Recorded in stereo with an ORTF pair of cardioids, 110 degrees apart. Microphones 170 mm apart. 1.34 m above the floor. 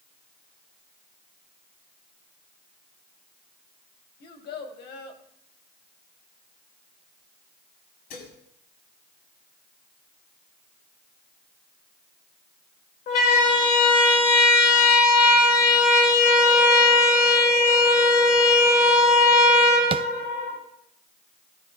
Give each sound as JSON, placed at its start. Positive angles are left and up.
{"t": 4.2, "sound": "a child speaking", "azimuth_deg": 70, "distance_m": 4.5}
{"t": 8.1, "sound": "dishes clattering", "azimuth_deg": 65, "distance_m": 7.0}
{"t": 13.1, "sound": "a siren", "azimuth_deg": 70, "distance_m": 6.5}
{"t": 19.9, "sound": "tapping", "azimuth_deg": -30, "distance_m": 0.7}